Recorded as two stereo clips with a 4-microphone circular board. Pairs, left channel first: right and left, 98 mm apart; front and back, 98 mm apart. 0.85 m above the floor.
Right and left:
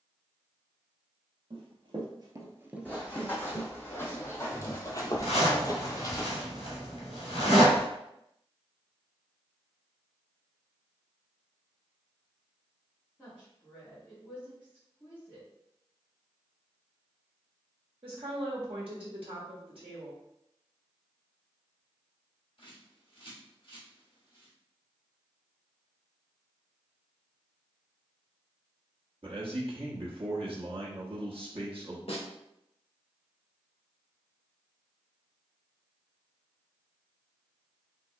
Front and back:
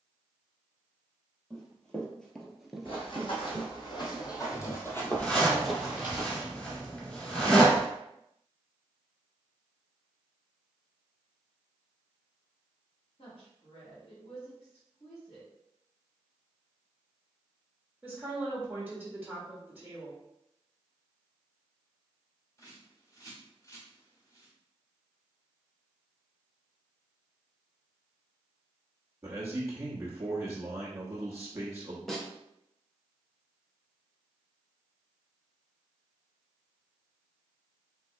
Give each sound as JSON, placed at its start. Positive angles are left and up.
{"t": 1.5, "sound": "running footsteps", "azimuth_deg": 80, "distance_m": 1.5}
{"t": 2.9, "sound": "running footsteps", "azimuth_deg": -20, "distance_m": 1.8}
{"t": 5.2, "sound": "a zipper", "azimuth_deg": -75, "distance_m": 2.0}
{"t": 13.2, "sound": "a woman speaking", "azimuth_deg": -15, "distance_m": 1.5}
{"t": 18.0, "sound": "a woman speaking", "azimuth_deg": 100, "distance_m": 1.2}
{"t": 22.6, "sound": "a bird", "azimuth_deg": -60, "distance_m": 1.6}
{"t": 29.2, "sound": "a man speaking", "azimuth_deg": 115, "distance_m": 0.8}
{"t": 32.1, "sound": "a snare drum", "azimuth_deg": -85, "distance_m": 0.8}